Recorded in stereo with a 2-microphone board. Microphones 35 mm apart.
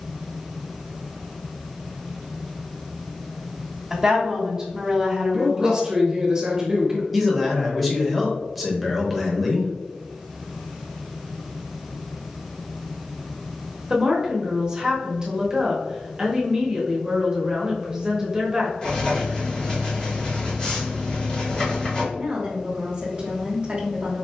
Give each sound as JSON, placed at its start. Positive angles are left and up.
{"t": 3.9, "sound": "a woman speaking", "side_deg": -10, "distance_m": 1.1}
{"t": 5.3, "sound": "a man speaking", "side_deg": -20, "distance_m": 1.0}
{"t": 7.1, "sound": "a man speaking", "side_deg": 0, "distance_m": 0.9}
{"t": 13.9, "sound": "a woman speaking", "side_deg": -20, "distance_m": 0.9}
{"t": 18.8, "sound": "writing", "side_deg": 30, "distance_m": 1.2}
{"t": 22.1, "sound": "a woman speaking", "side_deg": -25, "distance_m": 1.3}